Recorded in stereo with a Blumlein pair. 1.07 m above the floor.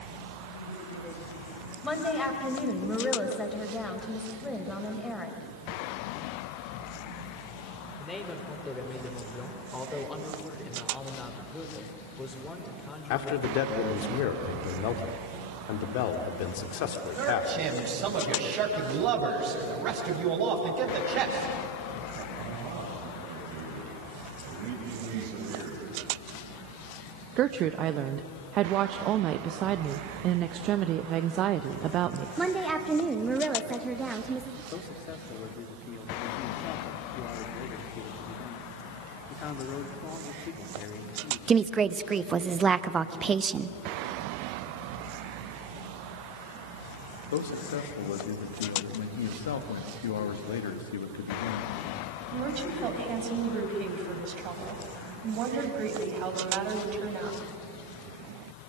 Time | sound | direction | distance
0.5 | a woman speaking | 65° left | 10 m
1.8 | a woman speaking | 10° left | 5.5 m
8.0 | a man speaking | 10° left | 5 m
13.1 | a man speaking | 45° left | 2.5 m
17.2 | a man speaking | 40° right | 7.5 m
22.4 | a man speaking | 45° right | 8 m
27.4 | a woman speaking | 35° right | 0.8 m
32.4 | a woman speaking | 15° right | 1.3 m
34.7 | a man speaking | 35° left | 3 m
41.5 | a woman speaking | 20° right | 1.0 m
47.3 | a man speaking | 60° left | 2 m
52.3 | a woman speaking | 35° right | 5 m